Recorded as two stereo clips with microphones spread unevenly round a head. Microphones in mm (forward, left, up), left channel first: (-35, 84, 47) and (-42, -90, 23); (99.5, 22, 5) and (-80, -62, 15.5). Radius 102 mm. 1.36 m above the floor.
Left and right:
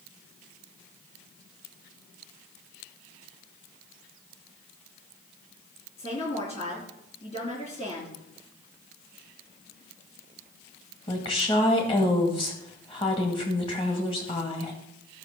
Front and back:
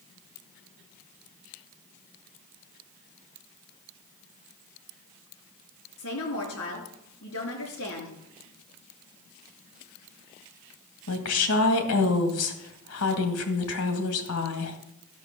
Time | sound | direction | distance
6.0 | a woman speaking | 25° left | 3.5 m
11.1 | a woman speaking | 20° left | 1.9 m